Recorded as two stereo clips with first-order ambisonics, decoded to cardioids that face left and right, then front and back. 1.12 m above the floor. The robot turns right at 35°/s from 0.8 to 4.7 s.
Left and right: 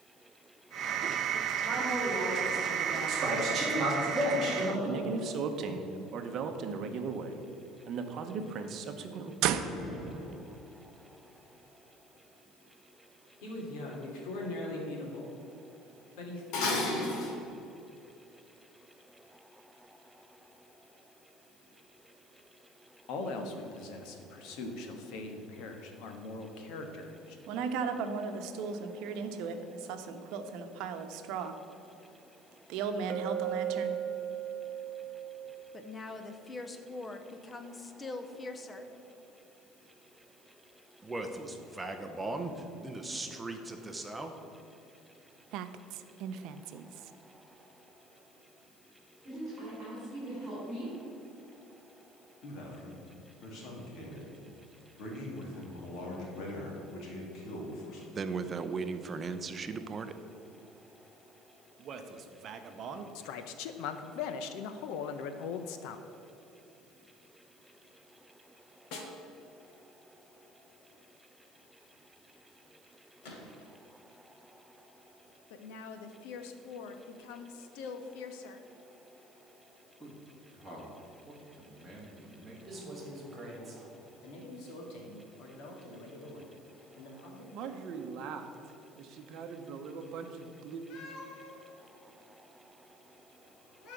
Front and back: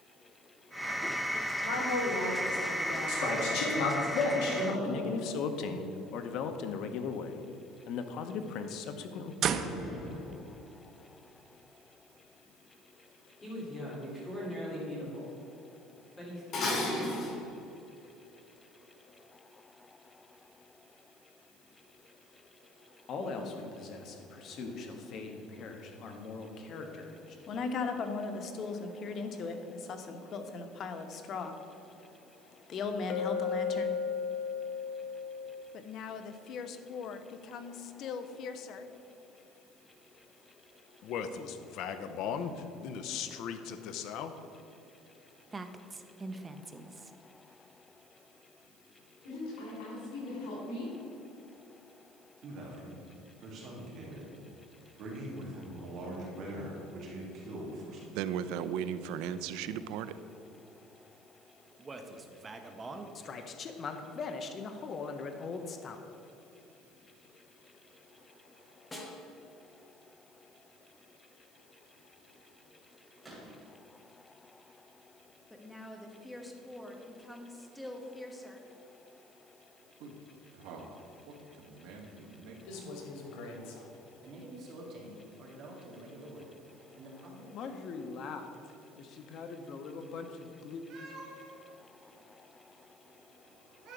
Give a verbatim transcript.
Spiders, chipmunks, vanish. The negative so obtained are developed in the regular way, and the positive prints subsequently. He was young, extraordinarily beautiful, but he all else we possess and pursue shall fade and perish, our moral character. When I got up on one of the stools and peered into it, I saw some quilts and a pile of straw. The old man held the lantern. But now the fierce horde becomes still fiercer. Worthless vagabond in the streets at this hour. Facts and fancies. Didn't I ask you to help me? You have him. Your son came in, bringing with him a large bear which he had killed for some. Then, without waiting for an answer, she departed. Worthless vagabond, striped chipmunk vanished in a hole under an old stump. But now the fierce horde becomes still fiercer. How? What man did he make? This was his grandson. The name so obtained or developed in the regular way. And the Marjorie laughed as she patted the little bunch of blue.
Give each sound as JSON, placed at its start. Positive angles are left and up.
{"t": 1.6, "sound": "a woman speaking", "azimuth_deg": -35, "distance_m": 3.0}
{"t": 3.1, "sound": "a man speaking", "azimuth_deg": -35, "distance_m": 2.5}
{"t": 4.8, "sound": "a man speaking", "azimuth_deg": -40, "distance_m": 0.9}
{"t": 9.4, "sound": "a door slam", "azimuth_deg": -125, "distance_m": 0.7}
{"t": 13.4, "sound": "a man speaking", "azimuth_deg": 80, "distance_m": 2.5}
{"t": 16.5, "sound": "dishes clattering", "azimuth_deg": 60, "distance_m": 2.0}
{"t": 23.1, "sound": "a man speaking", "azimuth_deg": 55, "distance_m": 1.4}
{"t": 27.5, "sound": "a woman speaking", "azimuth_deg": -60, "distance_m": 0.9}
{"t": 33.1, "sound": "a clink", "azimuth_deg": -45, "distance_m": 0.7}
{"t": 35.7, "sound": "a woman speaking", "azimuth_deg": 20, "distance_m": 0.7}
{"t": 41.0, "sound": "a man speaking", "azimuth_deg": -10, "distance_m": 0.7}
{"t": 45.5, "sound": "a woman speaking", "azimuth_deg": -105, "distance_m": 0.6}
{"t": 49.2, "sound": "a woman speaking", "azimuth_deg": -15, "distance_m": 4.0}
{"t": 52.4, "sound": "a man speaking", "azimuth_deg": 130, "distance_m": 2.5}
{"t": 58.1, "sound": "a man speaking", "azimuth_deg": -160, "distance_m": 0.5}
{"t": 61.8, "sound": "a man speaking", "azimuth_deg": -120, "distance_m": 0.8}
{"t": 63.1, "sound": "a man speaking", "azimuth_deg": 65, "distance_m": 0.6}
{"t": 68.9, "sound": "a snare drum", "azimuth_deg": 80, "distance_m": 1.6}
{"t": 73.2, "sound": "a gunshot", "azimuth_deg": 100, "distance_m": 2.5}
{"t": 75.5, "sound": "a woman speaking", "azimuth_deg": 85, "distance_m": 1.1}
{"t": 80.0, "sound": "a man speaking", "azimuth_deg": 175, "distance_m": 1.8}
{"t": 82.7, "sound": "a man speaking", "azimuth_deg": -20, "distance_m": 2.5}
{"t": 84.2, "sound": "a man speaking", "azimuth_deg": 130, "distance_m": 2.5}
{"t": 87.5, "sound": "a man speaking", "azimuth_deg": -50, "distance_m": 0.9}
{"t": 90.9, "sound": "a cat meowing", "azimuth_deg": 135, "distance_m": 2.5}